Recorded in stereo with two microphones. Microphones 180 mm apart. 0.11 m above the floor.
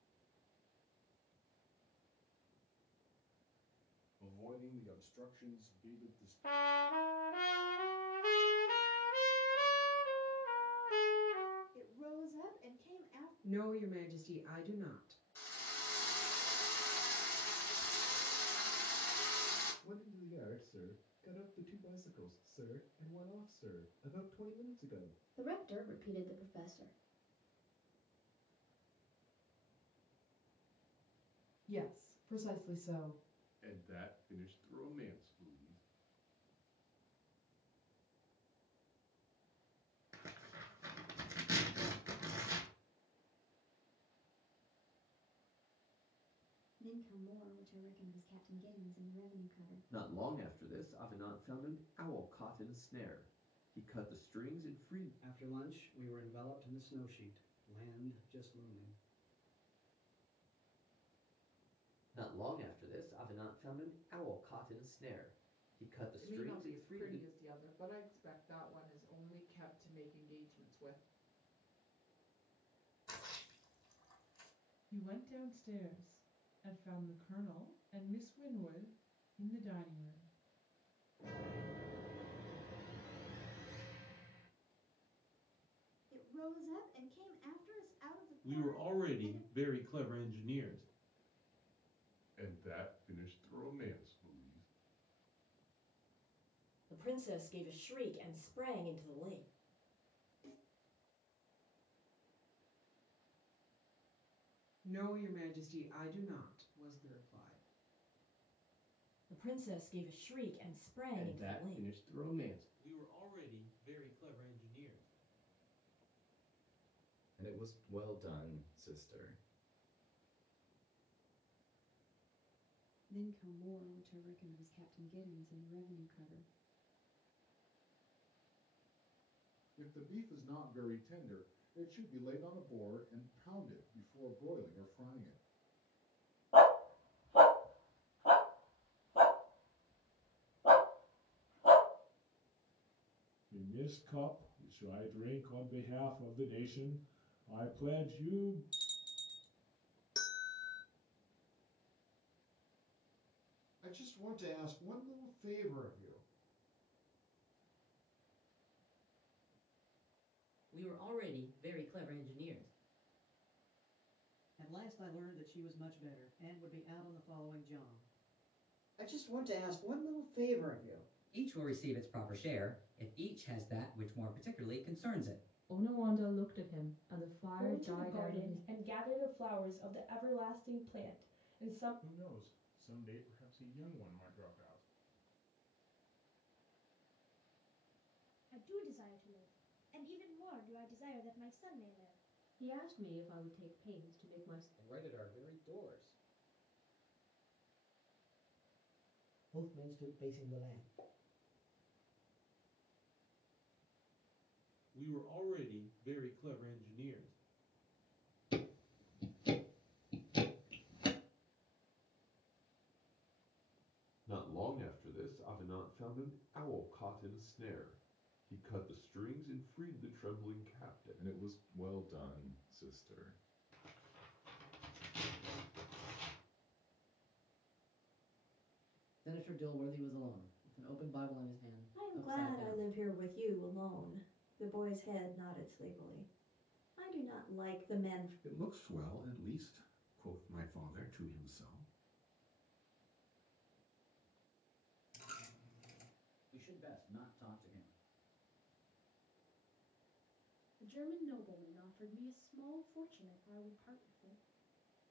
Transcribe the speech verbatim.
Avoiding the obstructions beat of the speed. It rose up and came out. No, Your Majesty, I do not. One into the yard, sir. Got up the two bicycles, sir, and went off, sir, about twenty minutes ago. The rector repeated the professor. Yes, precisely so. And that finished the romance, Louise. Then come more, which I reckon was Captain Giddings in the revenue cutter. Not long after this, Avenant found an owl caught in a snare. He cut the strings and freed. After lunch, we were enveloped in the snow sheet, land just looming. Not long after this, Avenant found an owl caught in a snare. He cut the it strings. It may not be as pretty as the other, but I expect that one is only kept to make engagements with. He went downstairs and found the Colonel and Miss Winwood in the dining room. It rose up and came after us out of the We were already very clever engineers. And that finished the romance, Louise. The princess gave a shriek and sprang into the lake. No, Your Majesty, I do not, was the reply. The princess gave a shriek and sprang and into the lake. And that finished the romance. We were already very clever engineers. And it was well done, sister. Then come more, which I reckon was Captain Giddings in the revenue cutter. If the beef is not very tender, it should be laid on a board and pounded before broiling or frying it. In this cup, which I drink on behalf of the nation, I pledge you... I just want to ask one little favor of you. We were already very clever engineers. At last I learned that she was much better and would be out on the following job. I just want to ask one little favor of you. Each will receive its proper share, if each has that which more particularly concerns it. Onawandah looked at him, and the fire died out of his... Go to the garden and gather the flowers of the everlasting plant, and some... Who knows? Someday perhaps a young one might drop out. I do desire to live, and even more do I desire that my son may live. He asked me if I would take pains to make my... And right at our very doors. Both men stood facing the land. We were already very clever engineers. Not long after this, Avenant found an owl caught in a snare. He cut the strings and freed the trembling captain. And it was well done, sister. Senator Dilworthy was alone, with an open Bible in his hand. I am glad down. I live here with you alone. The boy's head nodded sleepily. I do not like the men... It looks well, at least, quoth my father to himself. We should best not talk to him. A German nobleman offered me a small fortune if I would part with it.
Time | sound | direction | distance
4.2 | a man speaking | 5° left (ahead or behind) | 1.8 m
6.4 | a trumpet | 50° left (ahead or behind) | 0.6 m
11.7 | a woman speaking | 40° left (ahead or behind) | 2 m
13.4 | a woman speaking | 15° right (ahead or behind) | 1.8 m
15.3 | a drill | 15° left (ahead or behind) | 1.5 m
19.8 | a man speaking | 35° left (ahead or behind) | 1.4 m
25.4 | a woman speaking | 20° left (ahead or behind) | 1.7 m
31.7 | a woman speaking | 30° left (ahead or behind) | 1.9 m
33.6 | a man speaking | 5° right (ahead or behind) | 1.1 m
40.1 | tearing paper | 15° right (ahead or behind) | 0.6 m
46.8 | a woman speaking | 25° left (ahead or behind) | 1.2 m
49.9 | a man speaking | 15° left (ahead or behind) | 1.1 m
55.2 | a man speaking | 40° left (ahead or behind) | 2 m
62.1 | a man speaking | 10° left (ahead or behind) | 1.9 m
66.2 | a woman speaking | 15° left (ahead or behind) | 1.4 m
73.1 | a splash | 20° left (ahead or behind) | 1.4 m
74.9 | a woman speaking | 5° left (ahead or behind) | 2 m
81.2 | a chime | 15° left (ahead or behind) | 2 m
86.1 | a woman speaking | centre (ahead or behind) | 1.1 m
88.4 | a man speaking | 20° left (ahead or behind) | 1.3 m
92.4 | a man speaking | 5° left (ahead or behind) | 1.9 m
96.9 | a woman speaking | 45° left (ahead or behind) | 1.9 m
100.4 | a snare drum | 15° left (ahead or behind) | 1.8 m
104.8 | a woman speaking | 10° left (ahead or behind) | 1.8 m
109.3 | a woman speaking | 10° left (ahead or behind) | 2.0 m
111.2 | a man speaking | 30° left (ahead or behind) | 1.7 m
112.8 | a man speaking | 40° left (ahead or behind) | 2 m
117.4 | a man speaking | 20° right (ahead or behind) | 1.4 m
123.1 | a woman speaking | 5° left (ahead or behind) | 1.8 m
129.8 | a man speaking | 20° left (ahead or behind) | 1.5 m
136.5 | a dog barking | 40° left (ahead or behind) | 1.7 m
143.5 | a man speaking | 25° right (ahead or behind) | 1.2 m
148.7 | a bell | 25° left (ahead or behind) | 0.8 m
150.2 | a bell | 25° left (ahead or behind) | 0.5 m
153.8 | a man speaking | 25° right (ahead or behind) | 1.9 m
160.7 | a man speaking | 10° right (ahead or behind) | 1.5 m
164.6 | a man speaking | 30° left (ahead or behind) | 2 m
169.0 | a man speaking | 30° right (ahead or behind) | 1.3 m
171.3 | a man speaking | 5° left (ahead or behind) | 2.0 m
175.7 | a woman speaking | 20° right (ahead or behind) | 1.9 m
177.6 | a woman speaking | 30° right (ahead or behind) | 1.6 m
182.0 | a man speaking | 10° left (ahead or behind) | 2.5 m
188.5 | a woman speaking | 40° left (ahead or behind) | 1.8 m
192.6 | a woman speaking | 25° right (ahead or behind) | 1.2 m
194.8 | a man speaking | 30° left (ahead or behind) | 2.0 m
199.5 | a man speaking | 10° left (ahead or behind) | 1.9 m
201.0 | a pop | 60° left (ahead or behind) | 0.9 m
204.9 | a man speaking | 35° left (ahead or behind) | 1.4 m
208.5 | ticking | 25° left (ahead or behind) | 0.6 m
214.3 | a man speaking | 35° left (ahead or behind) | 1.8 m
221.2 | a man speaking | centre (ahead or behind) | 1.7 m
223.7 | tearing paper | 5° left (ahead or behind) | 1.5 m
229.2 | a man speaking | 25° left (ahead or behind) | 1.3 m
231.9 | a woman speaking | 30° left (ahead or behind) | 1.5 m
238.4 | a man speaking | 15° right (ahead or behind) | 1.7 m
245.1 | a dropped coin | 50° left (ahead or behind) | 0.8 m
246.5 | a man speaking | 15° left (ahead or behind) | 1.7 m
250.8 | a woman speaking | 10° left (ahead or behind) | 1.1 m